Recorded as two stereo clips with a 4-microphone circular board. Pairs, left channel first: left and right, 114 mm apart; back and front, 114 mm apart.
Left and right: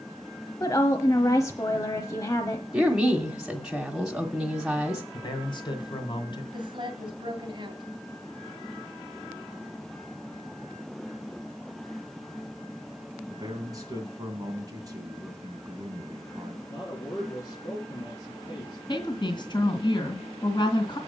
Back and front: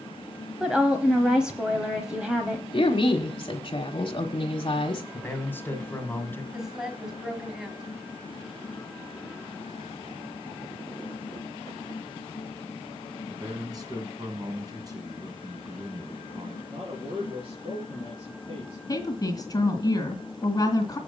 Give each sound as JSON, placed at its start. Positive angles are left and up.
{"t": 0.6, "sound": "a woman speaking", "azimuth_deg": 75, "distance_m": 1.1}
{"t": 2.7, "sound": "a woman speaking", "azimuth_deg": -175, "distance_m": 1.5}
{"t": 5.1, "sound": "a man speaking", "azimuth_deg": 115, "distance_m": 1.9}
{"t": 6.5, "sound": "a woman speaking", "azimuth_deg": -85, "distance_m": 2.0}
{"t": 13.3, "sound": "a man speaking", "azimuth_deg": -45, "distance_m": 2.5}
{"t": 16.7, "sound": "a man speaking", "azimuth_deg": 35, "distance_m": 4.5}
{"t": 18.9, "sound": "a woman speaking", "azimuth_deg": 130, "distance_m": 2.0}